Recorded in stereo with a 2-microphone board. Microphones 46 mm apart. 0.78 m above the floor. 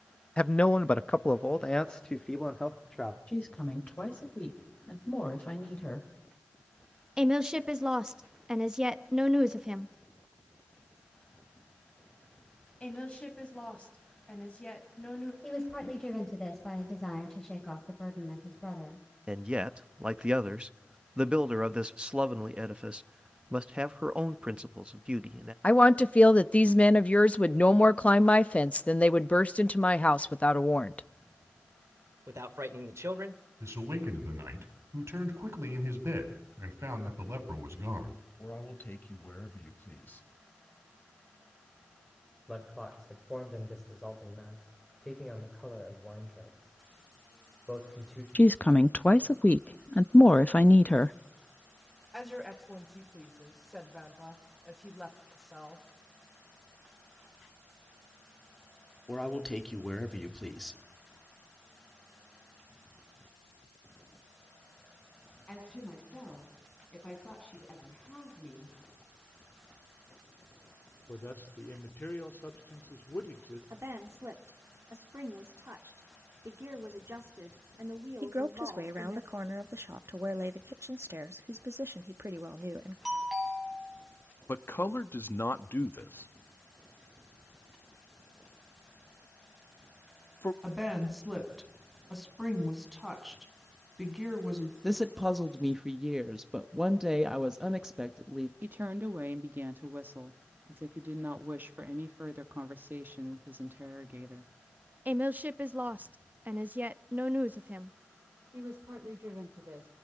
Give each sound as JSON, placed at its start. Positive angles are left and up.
{"t": 0.4, "sound": "a man speaking", "side_deg": 25, "distance_m": 0.6}
{"t": 3.3, "sound": "a woman speaking", "side_deg": 35, "distance_m": 3.5}
{"t": 7.2, "sound": "a woman speaking", "side_deg": -15, "distance_m": 1.2}
{"t": 12.8, "sound": "a woman speaking", "side_deg": 25, "distance_m": 4.5}
{"t": 15.4, "sound": "a woman speaking", "side_deg": 20, "distance_m": 3.5}
{"t": 19.3, "sound": "a man speaking", "side_deg": -20, "distance_m": 0.9}
{"t": 25.6, "sound": "a woman speaking", "side_deg": 30, "distance_m": 0.6}
{"t": 32.3, "sound": "a man speaking", "side_deg": -80, "distance_m": 2.5}
{"t": 33.6, "sound": "a man speaking", "side_deg": -75, "distance_m": 4.5}
{"t": 38.4, "sound": "a man speaking", "side_deg": 45, "distance_m": 3.5}
{"t": 42.5, "sound": "a man speaking", "side_deg": 10, "distance_m": 3.0}
{"t": 48.4, "sound": "a woman speaking", "side_deg": 35, "distance_m": 0.5}
{"t": 52.1, "sound": "a woman speaking", "side_deg": 5, "distance_m": 3.0}
{"t": 59.1, "sound": "a man speaking", "side_deg": 15, "distance_m": 2.0}
{"t": 65.5, "sound": "a woman speaking", "side_deg": 25, "distance_m": 6.0}
{"t": 71.1, "sound": "a man speaking", "side_deg": 45, "distance_m": 2.0}
{"t": 73.7, "sound": "a woman speaking", "side_deg": -70, "distance_m": 1.9}
{"t": 78.2, "sound": "a woman speaking", "side_deg": -65, "distance_m": 1.0}
{"t": 83.0, "sound": "a doorbell", "side_deg": -15, "distance_m": 8.5}
{"t": 84.5, "sound": "a man speaking", "side_deg": 55, "distance_m": 0.9}
{"t": 90.6, "sound": "a woman speaking", "side_deg": -5, "distance_m": 5.0}
{"t": 94.8, "sound": "a woman speaking", "side_deg": -10, "distance_m": 1.0}
{"t": 98.6, "sound": "a woman speaking", "side_deg": -45, "distance_m": 1.3}
{"t": 105.0, "sound": "a woman speaking", "side_deg": -35, "distance_m": 0.7}
{"t": 108.5, "sound": "a woman speaking", "side_deg": -75, "distance_m": 3.0}